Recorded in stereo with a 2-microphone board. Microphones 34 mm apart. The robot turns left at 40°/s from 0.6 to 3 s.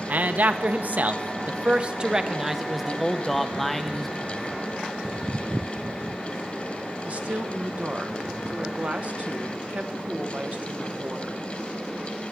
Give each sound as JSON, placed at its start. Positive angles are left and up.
{"t": 0.1, "sound": "a man speaking", "azimuth_deg": -85, "distance_m": 0.7}
{"t": 7.1, "sound": "a woman speaking", "side_deg": -45, "distance_m": 1.2}